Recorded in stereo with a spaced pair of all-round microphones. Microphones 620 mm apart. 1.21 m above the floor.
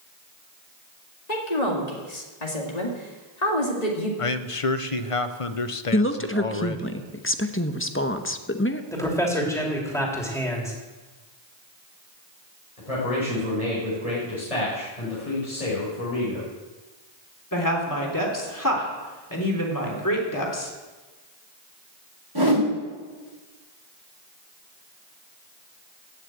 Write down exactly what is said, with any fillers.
Take your own case, I said to him. How is it that you... I am sure she half understands. He looked at her already. Keenly, expecting a response, but Mary... The professor gently clapped his hands. The preparations were made with great dispatch, and the fleet sailed for Riga. I have my depths, ha! And even my great depths.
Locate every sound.
1.3 s a woman speaking: 85° left, 2.5 m
4.2 s a man speaking: 55° left (ahead or behind), 0.8 m
5.9 s a woman speaking: 20° left (ahead or behind), 0.9 m
8.9 s a man speaking: 5° left (ahead or behind), 3 m
12.8 s a man speaking: 65° left (ahead or behind), 5 m
17.5 s a woman speaking: 30° left (ahead or behind), 3 m
22.4 s a whoosh: 35° right (ahead or behind), 4.5 m